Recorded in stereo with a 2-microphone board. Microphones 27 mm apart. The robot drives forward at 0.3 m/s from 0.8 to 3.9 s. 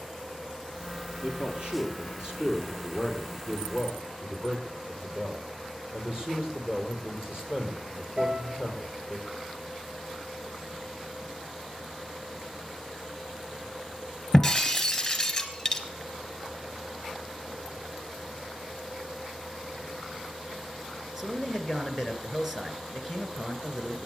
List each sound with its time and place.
1.2 s a man speaking: 30° right (ahead or behind), 4 m; by 9.2 s 25° right (ahead or behind), 5 m
8.2 s a guitar: 75° right (ahead or behind), 9.5 m
14.3 s breaking glass: 10° left (ahead or behind), 1.7 m
21.2 s a man speaking: 10° right (ahead or behind), 2.5 m